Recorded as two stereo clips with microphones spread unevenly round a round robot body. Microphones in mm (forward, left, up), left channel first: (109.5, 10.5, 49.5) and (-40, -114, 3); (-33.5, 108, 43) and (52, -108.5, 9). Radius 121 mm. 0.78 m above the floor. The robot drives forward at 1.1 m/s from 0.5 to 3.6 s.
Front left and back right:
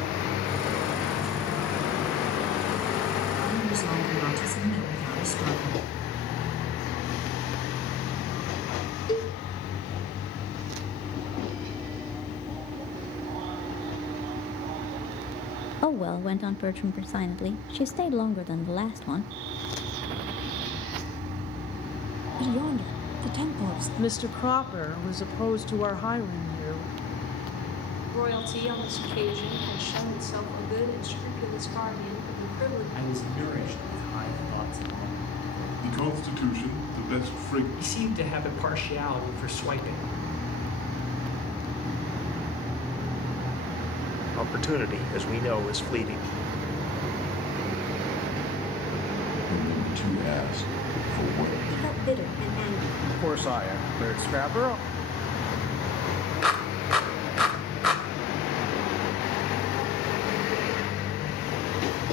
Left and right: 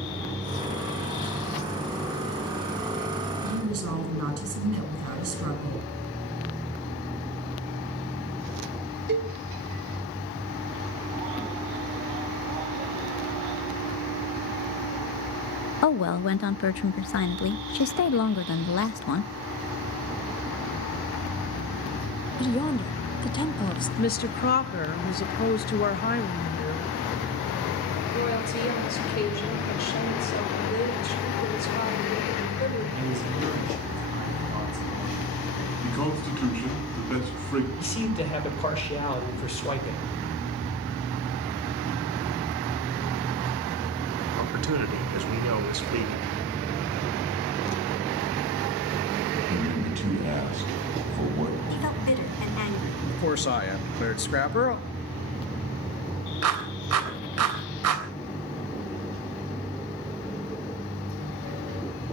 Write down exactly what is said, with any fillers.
Unresolved eroticism that without a struggle. Oh well, went on Bertram resignedly. She stayed longer than the last one. But yonder, the Temples. Mister Cropper was opposed to our hiring board. Royalty on this occasion has shown itself a good and scrupulous guardian and privileged. I was nourished with high thoughts of honor. The Constitution, the best frigate. He seemed to have a partiality for swiping. Opportunity, as we know, is fleeting. Permit me to ask, for what? He felt bitter and angry. Of course I am, declared Scrapper.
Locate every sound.
3.4 s a woman speaking: 45° right, 6.5 m
9.1 s a cowbell: 35° right, 2.0 m
15.8 s a woman speaking: 105° left, 0.6 m
22.4 s a woman speaking: 175° right, 0.6 m
24.0 s a woman speaking: 120° left, 0.8 m
28.1 s a woman speaking: 60° left, 4 m
32.9 s a man speaking: 10° right, 7.5 m
35.8 s a man speaking: 25° left, 7.5 m
37.8 s a man speaking: 45° left, 4 m
44.4 s a man speaking: 50° right, 2.5 m
49.5 s a man speaking: 10° right, 4.5 m
51.7 s a woman speaking: 110° left, 2.5 m
53.0 s a man speaking: 150° left, 1.2 m
56.4 s a clap: 50° right, 3.5 m